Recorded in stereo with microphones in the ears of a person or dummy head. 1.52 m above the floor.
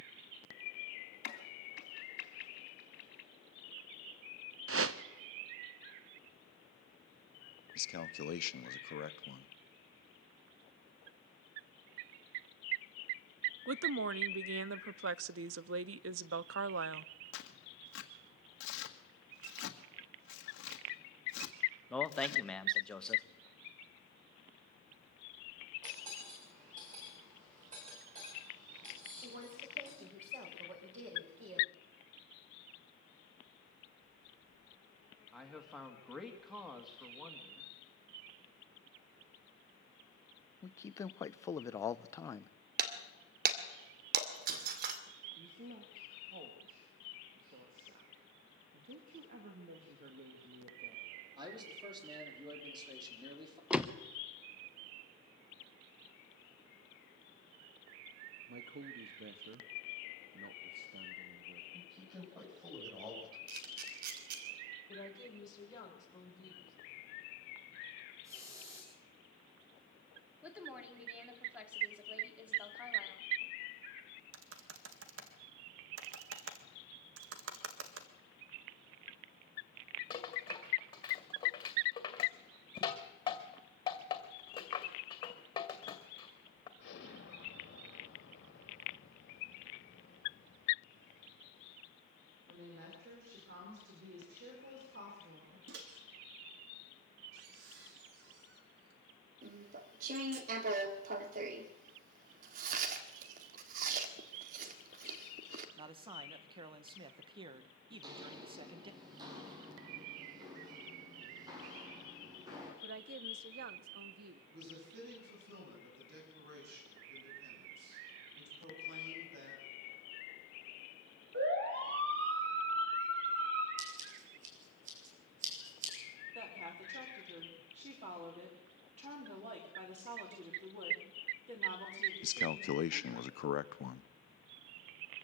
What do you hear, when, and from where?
1.2 s a crack: 70° left (ahead or behind), 3 m
4.7 s a whoosh: 70° right (ahead or behind), 0.7 m
7.8 s a man speaking: 60° left (ahead or behind), 0.8 m
13.7 s a woman speaking: 80° right, 0.6 m
17.3 s tearing paper: 80° left, 1.8 m
21.9 s a man speaking: 5° left (ahead or behind), 1.2 m
25.8 s cutlery clinking: 45° right (ahead or behind), 6.5 m
29.1 s a woman speaking: 40° right (ahead or behind), 5.5 m
35.3 s a man speaking: centre (ahead or behind), 2 m
40.6 s a man speaking: 20° left (ahead or behind), 0.6 m
42.8 s breaking glass: 55° right (ahead or behind), 2 m
45.4 s a woman speaking: 50° right (ahead or behind), 2.5 m
51.4 s a man speaking: 25° right (ahead or behind), 3.5 m
53.7 s a door slam: 5° right (ahead or behind), 1.0 m
58.5 s a man speaking: 60° right (ahead or behind), 0.9 m
61.7 s a man speaking: 25° right (ahead or behind), 8.5 m
63.5 s a camera shutter: 60° right (ahead or behind), 2.5 m
64.9 s a woman speaking: 25° left (ahead or behind), 6 m
68.2 s a hiss: 20° right (ahead or behind), 7 m
70.4 s a woman speaking: 5° right (ahead or behind), 4 m
74.3 s typing on a keyboard: 90° right, 1.8 m
80.1 s a rattle: 30° left (ahead or behind), 2 m
86.8 s an explosion: 70° left (ahead or behind), 3 m
92.5 s a woman speaking: 65° right (ahead or behind), 5 m
95.7 s a microwave: 75° right (ahead or behind), 2 m
99.4 s chewing: 55° right (ahead or behind), 1.7 m
105.8 s a man speaking: 25° right (ahead or behind), 0.9 m
107.9 s footsteps: 25° right (ahead or behind), 3 m
112.8 s a woman speaking: 60° right (ahead or behind), 0.9 m
114.5 s a man speaking: 65° right (ahead or behind), 8 m
121.3 s a siren: 80° right, 7.5 m; by 123.7 s 70° right (ahead or behind), 7.5 m
123.8 s scissors: 50° right (ahead or behind), 7 m
126.3 s a woman speaking: 40° right (ahead or behind), 4 m
132.2 s a man speaking: 55° left (ahead or behind), 0.5 m